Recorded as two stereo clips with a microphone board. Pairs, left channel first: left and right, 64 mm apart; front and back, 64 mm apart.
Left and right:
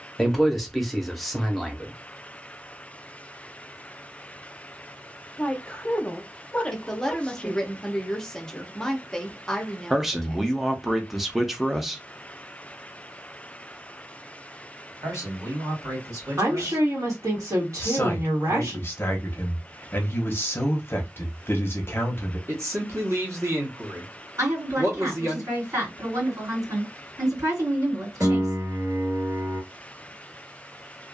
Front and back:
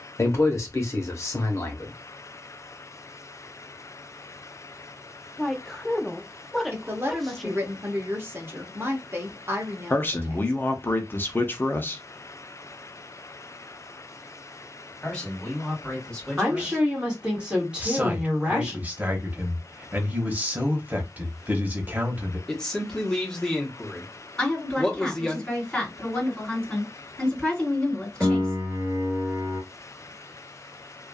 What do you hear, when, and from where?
0.2 s a man speaking: straight ahead, 0.8 m
5.4 s a woman speaking: 85° left, 0.6 m
6.7 s a woman speaking: 165° left, 0.8 m
9.9 s a man speaking: 5° right, 0.6 m
15.0 s a man speaking: 80° right, 2 m
16.4 s a woman speaking: 110° right, 1.7 m
17.8 s a man speaking: 125° left, 0.8 m
22.5 s a man speaking: 75° right, 1.1 m
24.4 s a woman speaking: 80° right, 2 m
28.2 s a piano: 120° right, 1.7 m